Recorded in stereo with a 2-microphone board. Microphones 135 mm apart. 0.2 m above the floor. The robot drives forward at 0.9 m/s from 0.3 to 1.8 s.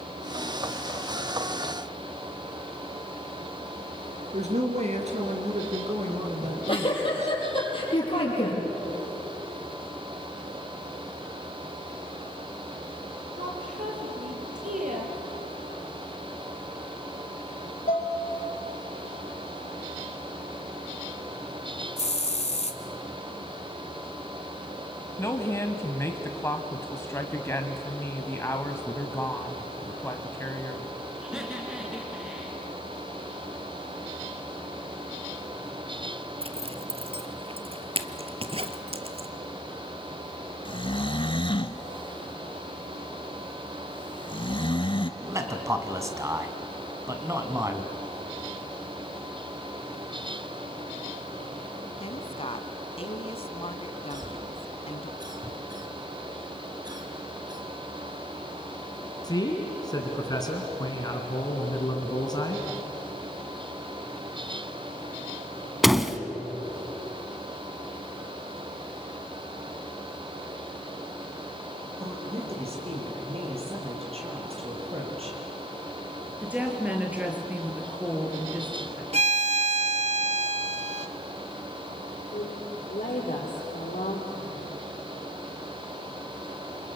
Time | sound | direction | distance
4.3 | a woman speaking | 55° right (ahead or behind) | 3.5 m
6.4 | a giggle | 40° left (ahead or behind) | 6 m
13.3 | a woman speaking | 70° right (ahead or behind) | 5 m
17.9 | dishes clattering | 70° left (ahead or behind) | 3 m
22.0 | a hiss | 55° left (ahead or behind) | 1.3 m
25.2 | a woman speaking | 20° left (ahead or behind) | 1.4 m
31.2 | laughter | 5° right (ahead or behind) | 3 m
36.4 | a zipper | 45° right (ahead or behind) | 1.2 m
40.6 | snoring | 40° left (ahead or behind) | 0.8 m
45.2 | a man speaking | 25° right (ahead or behind) | 2 m
52.0 | a woman speaking | 45° left (ahead or behind) | 1.7 m
54.1 | a cough | 30° right (ahead or behind) | 3.5 m
59.2 | a man speaking | 30° left (ahead or behind) | 2.5 m
65.8 | a door slam | centre (ahead or behind) | 1.2 m
72.0 | a woman speaking | 45° right (ahead or behind) | 6 m
76.4 | a woman speaking | 10° right (ahead or behind) | 3.5 m
79.1 | a violin | 55° right (ahead or behind) | 0.7 m
82.3 | a woman speaking | 80° left | 7 m